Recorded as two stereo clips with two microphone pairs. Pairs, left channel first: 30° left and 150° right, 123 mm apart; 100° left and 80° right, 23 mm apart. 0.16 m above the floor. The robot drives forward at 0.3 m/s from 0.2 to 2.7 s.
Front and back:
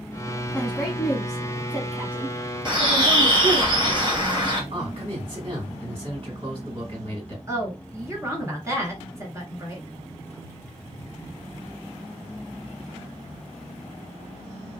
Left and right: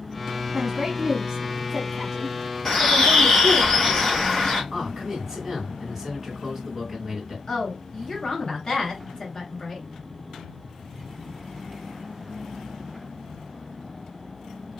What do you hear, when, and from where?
0.5 s a woman speaking: 45° right, 1.1 m; by 3.6 s 145° right, 1.1 m
2.6 s a bird: 160° left, 1.5 m
4.7 s a man speaking: 150° right, 2.5 m
7.5 s a woman speaking: 150° left, 1.8 m